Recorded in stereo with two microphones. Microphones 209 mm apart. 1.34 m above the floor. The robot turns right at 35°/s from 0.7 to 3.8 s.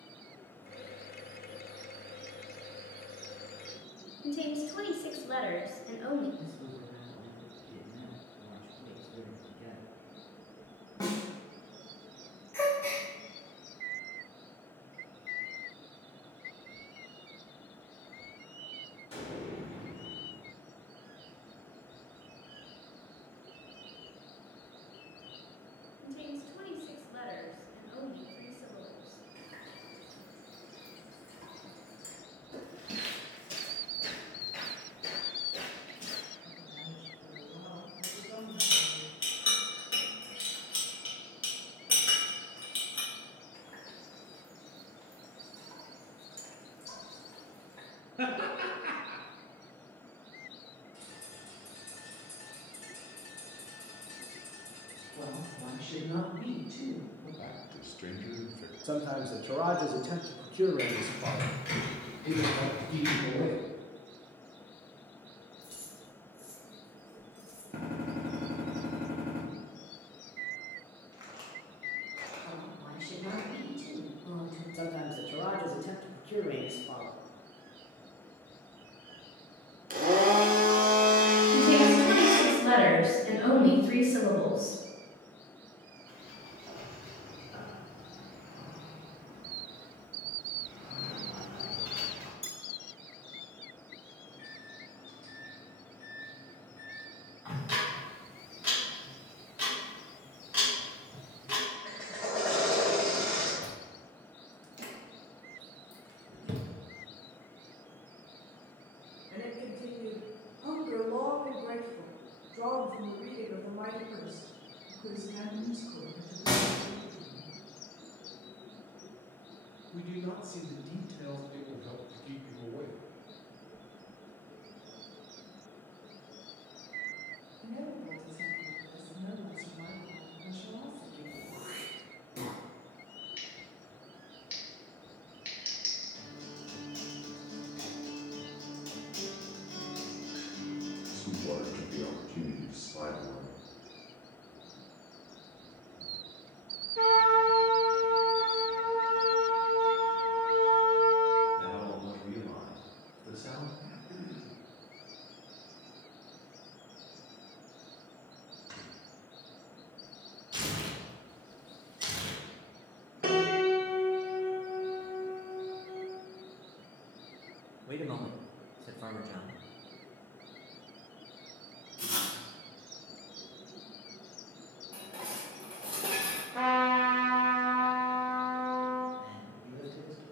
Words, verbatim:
Contains twenty-six letters and only... Contains twenty-six letters and only three syllables. Well, one should not be, too. Back to stranger affairs. Sometimes the Torajas attempt to procure Randy's father, even though he is away. One should not be, too. Sometimes the Torajas attempt to procure Randy's father. Contains twenty-six letters and only three syllables. And it continued, hunger long and grateful, drawn from the reading of the mighty verse, we do not see the details it will help to keep you awake. Inevitable to something like this, and none less remarkable than shall also give you. Sweetwater took the opportunity to slide away. Wait a moment, said Farmer John.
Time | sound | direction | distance
4.2 | a woman speaking | 85° left | 0.6 m
6.4 | a man speaking | 65° left (ahead or behind) | 2.0 m
11.0 | a snare drum | 15° left (ahead or behind) | 0.9 m
12.5 | a gasp | 10° left (ahead or behind) | 0.8 m
19.1 | an explosion | 25° left (ahead or behind) | 1.1 m
26.0 | a woman speaking | 80° left | 0.7 m
29.4 | a running tap | 50° right (ahead or behind) | 1.3 m
32.5 | footsteps | 40° right (ahead or behind) | 1.9 m
36.4 | a woman speaking | 70° right (ahead or behind) | 1.8 m
38.0 | a rattle | 75° left (ahead or behind) | 1.0 m
43.5 | a running tap | 15° left (ahead or behind) | 1.1 m
48.2 | laughter | 45° right (ahead or behind) | 0.6 m
50.9 | a bird | 35° left (ahead or behind) | 1.2 m
55.1 | a woman speaking | 50° left (ahead or behind) | 1.6 m
57.4 | a man speaking | 40° left (ahead or behind) | 0.5 m
58.8 | a man speaking | 20° right (ahead or behind) | 0.6 m
60.8 | typing on a keyboard | 55° left (ahead or behind) | 1.8 m
62.2 | a man speaking | 60° left (ahead or behind) | 1.7 m
65.6 | keys jangling | 25° left (ahead or behind) | 1.1 m
67.7 | a gunshot | 45° right (ahead or behind) | 0.9 m
71.1 | a crack | 20° right (ahead or behind) | 1.0 m
72.4 | a woman speaking | 15° left (ahead or behind) | 1.7 m
74.7 | a man speaking | 30° left (ahead or behind) | 0.6 m
79.9 | a blender | 40° right (ahead or behind) | 0.5 m
81.5 | a woman speaking | 80° left | 1.1 m
86.1 | a sliding door | 10° right (ahead or behind) | 1.3 m
92.4 | a bell | 30° left (ahead or behind) | 0.5 m
94.2 | a microwave | 40° right (ahead or behind) | 1.4 m
97.5 | ticking | 10° right (ahead or behind) | 2.0 m
101.8 | a drill | 5° left (ahead or behind) | 1.4 m
103.6 | chewing | 60° right (ahead or behind) | 0.8 m
109.3 | a woman speaking | 50° right (ahead or behind) | 0.7 m
114.1 | a woman speaking | 50° left (ahead or behind) | 0.9 m
116.5 | a gunshot | 20° left (ahead or behind) | 0.7 m
119.9 | a man speaking | 70° left (ahead or behind) | 0.8 m
121.5 | a man speaking | 25° right (ahead or behind) | 1.1 m
127.6 | a woman speaking | 55° right (ahead or behind) | 0.8 m
131.3 | throat clearing | 50° left (ahead or behind) | 1.2 m
133.4 | scissors | 10° right (ahead or behind) | 1.1 m
136.1 | a guitar | 65° left (ahead or behind) | 1.2 m
141.1 | a man speaking | 10° left (ahead or behind) | 0.8 m
147.0 | a trumpet | 55° right (ahead or behind) | 0.8 m
151.6 | a man speaking | 25° left (ahead or behind) | 1.0 m
153.8 | throat clearing | 50° right (ahead or behind) | 0.9 m
158.7 | snoring | 15° right (ahead or behind) | 0.8 m
160.5 | tearing paper | 20° right (ahead or behind) | 0.5 m
163.2 | a piano | 45° right (ahead or behind) | 0.7 m
167.9 | a man speaking | 15° right (ahead or behind) | 0.6 m
172.0 | writing | 45° left (ahead or behind) | 1.1 m
174.9 | dishes clattering | 25° right (ahead or behind) | 0.8 m
176.5 | a trumpet | centre (ahead or behind) | 1.1 m
179.2 | a man speaking | 55° right (ahead or behind) | 1.0 m